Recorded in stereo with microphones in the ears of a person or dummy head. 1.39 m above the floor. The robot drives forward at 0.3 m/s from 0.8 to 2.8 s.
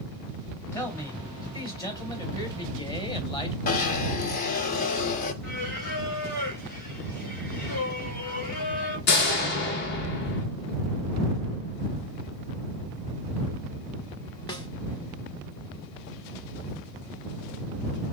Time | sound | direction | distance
0.7 | a man speaking | 20° left (ahead or behind) | 1.7 m
3.7 | a zipper | 45° left (ahead or behind) | 0.9 m
5.4 | singing | 80° left | 2.5 m
9.1 | a door slam | 55° left (ahead or behind) | 0.9 m
14.5 | a snare drum | 25° left (ahead or behind) | 0.6 m